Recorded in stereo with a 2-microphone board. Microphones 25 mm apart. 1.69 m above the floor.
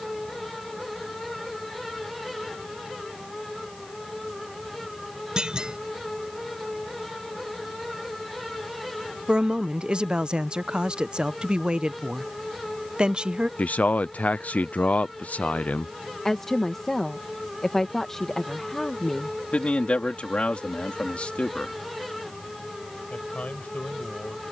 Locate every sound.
5.4 s a clunk: 30° right (ahead or behind)
9.3 s a woman speaking: 35° right (ahead or behind)
13.6 s a man speaking: 85° left
16.2 s a woman speaking: 20° left (ahead or behind)
19.5 s a man speaking: 55° left (ahead or behind)
23.1 s a man speaking: 65° left (ahead or behind)